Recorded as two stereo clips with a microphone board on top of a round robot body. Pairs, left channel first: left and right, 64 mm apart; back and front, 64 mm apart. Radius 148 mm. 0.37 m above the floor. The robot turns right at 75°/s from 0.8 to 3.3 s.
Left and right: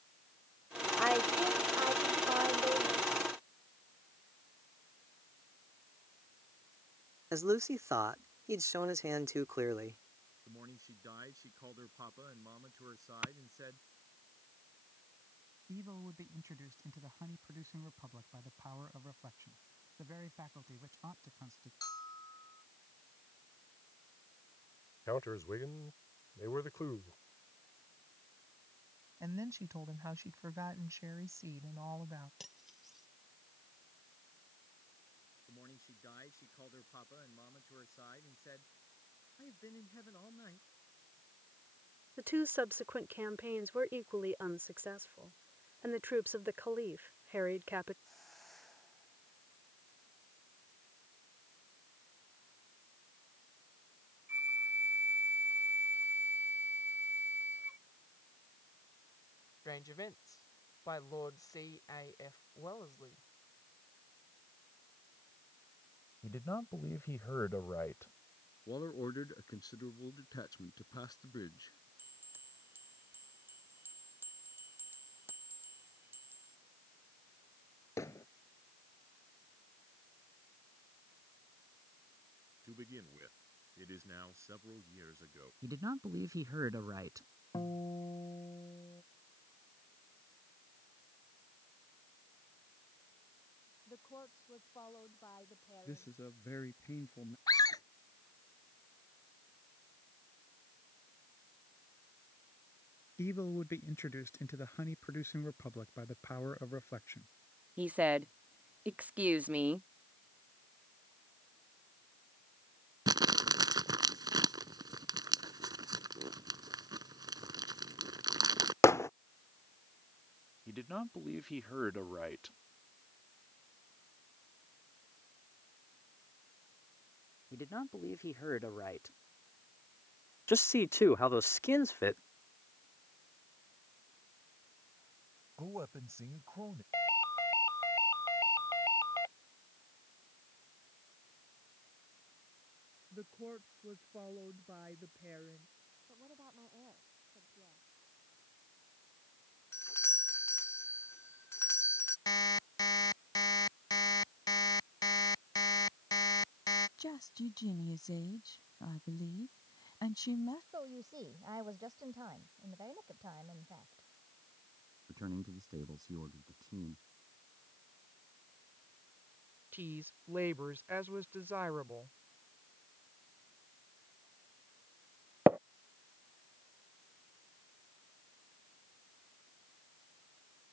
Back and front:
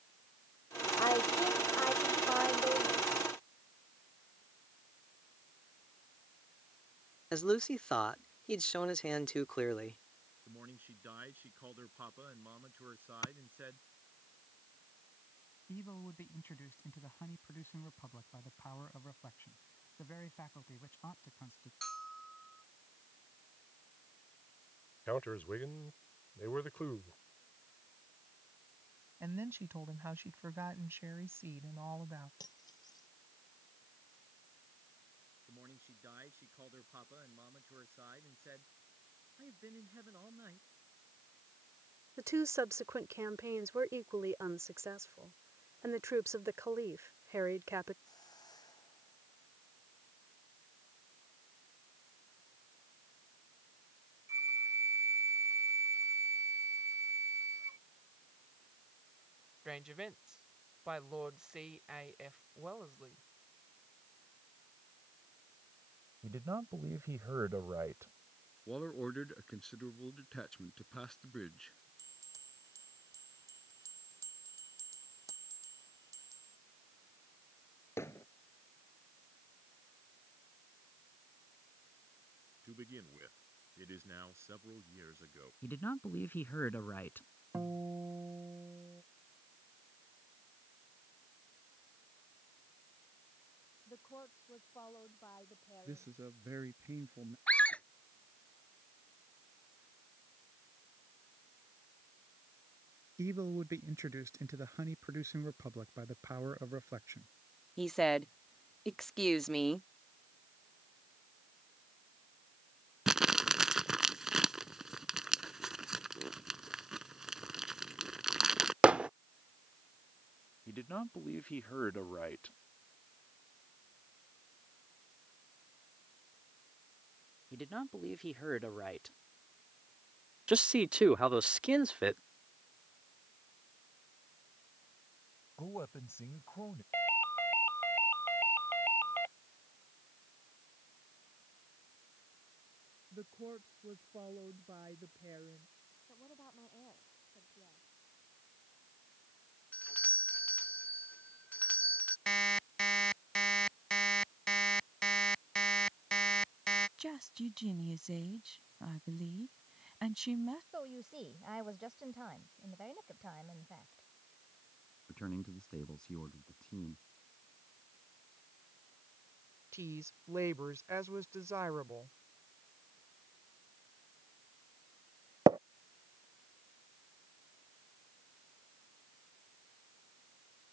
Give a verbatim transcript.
I think I can find it. As Lucy thought, he'd shown his hand too clearly. The morning she died, she called her papa and mama to her side and said, Evil would be introduced into the honey-producing republic by the power of reflection, the very faculty which ought to constitute... Counters, Wiggin. They were the clue. And then she told him how she'd forgotten Sherry's seed and all about it. The morning she died, she called her papa and mama to her side and said, I have been in heaven all night. The two subsequent campaigns were equally unsuccessful, and the troops of the Caliph harried Capit. Strange Events by Lord C A F Wellesley. He did not believe he heard aright. Waller ordered a considerable detachment to pass the bridge. To begin with, it is now several years ago. He did not believe he heard aright. The corpse was followed by the parents. This is a very painful... Evil would be introduced into the honey-producing republic by the power of reflection. He said, Excuse me. He did not believe he heard aright. He did not believe he heard aright. Just see, too, how those skins fit. Go up and sing a crony. The corpse was followed by the parents. But what about my heir? Said Pierre. Just Eugenia's age, I believe, and she must... So you see, I was just in time, in the very nick of time, in fact. Returning to the stables, he ordered the team. Tease labors as was desirable.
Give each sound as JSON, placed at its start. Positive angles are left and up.
{"t": 1.0, "sound": "a woman speaking", "azimuth_deg": 175}
{"t": 7.3, "sound": "a man speaking", "azimuth_deg": -110}
{"t": 10.5, "sound": "a man speaking", "azimuth_deg": -60}
{"t": 13.2, "sound": "a clap", "azimuth_deg": -160}
{"t": 15.7, "sound": "a man speaking", "azimuth_deg": -125}
{"t": 21.8, "sound": "a bell", "azimuth_deg": 95}
{"t": 25.1, "sound": "a man speaking", "azimuth_deg": 115}
{"t": 29.2, "sound": "a woman speaking", "azimuth_deg": -55}
{"t": 32.4, "sound": "cutlery clinking", "azimuth_deg": -175}
{"t": 35.5, "sound": "a man speaking", "azimuth_deg": 50}
{"t": 42.2, "sound": "a woman speaking", "azimuth_deg": -35}
{"t": 48.0, "sound": "a hiss", "azimuth_deg": 175}
{"t": 54.3, "sound": "a flute", "azimuth_deg": -35}
{"t": 59.6, "sound": "a woman speaking", "azimuth_deg": 80}
{"t": 66.2, "sound": "a man speaking", "azimuth_deg": 45}
{"t": 68.7, "sound": "a man speaking", "azimuth_deg": 95}
{"t": 72.0, "sound": "a bell", "azimuth_deg": -30}
{"t": 78.0, "sound": "hammering", "azimuth_deg": 130}
{"t": 82.6, "sound": "a man speaking", "azimuth_deg": -50}
{"t": 85.6, "sound": "a man speaking", "azimuth_deg": -120}
{"t": 87.5, "sound": "a guitar", "azimuth_deg": 65}
{"t": 93.9, "sound": "a woman speaking", "azimuth_deg": 130}
{"t": 95.8, "sound": "a man speaking", "azimuth_deg": 45}
{"t": 97.5, "sound": "a scream", "azimuth_deg": 110}
{"t": 103.2, "sound": "a man speaking", "azimuth_deg": 40}
{"t": 107.8, "sound": "a woman speaking", "azimuth_deg": -105}
{"t": 113.1, "sound": "crumpling", "azimuth_deg": -85}
{"t": 118.8, "sound": "hammering", "azimuth_deg": 70}
{"t": 120.7, "sound": "a man speaking", "azimuth_deg": -175}
{"t": 127.5, "sound": "a man speaking", "azimuth_deg": 95}
{"t": 130.5, "sound": "a man speaking", "azimuth_deg": 65}
{"t": 135.6, "sound": "a man speaking", "azimuth_deg": -130}
{"t": 136.9, "sound": "a ringtone", "azimuth_deg": 125}
{"t": 143.1, "sound": "a woman speaking", "azimuth_deg": -25}
{"t": 146.1, "sound": "a woman speaking", "azimuth_deg": -130}
{"t": 149.7, "sound": "a doorbell", "azimuth_deg": 120}
{"t": 152.3, "sound": "an alarm clock", "azimuth_deg": 100}
{"t": 157.0, "sound": "a woman speaking", "azimuth_deg": 80}
{"t": 160.7, "sound": "a woman speaking", "azimuth_deg": -80}
{"t": 165.1, "sound": "a man speaking", "azimuth_deg": -105}
{"t": 169.7, "sound": "a woman speaking", "azimuth_deg": -35}
{"t": 175.5, "sound": "tapping", "azimuth_deg": -25}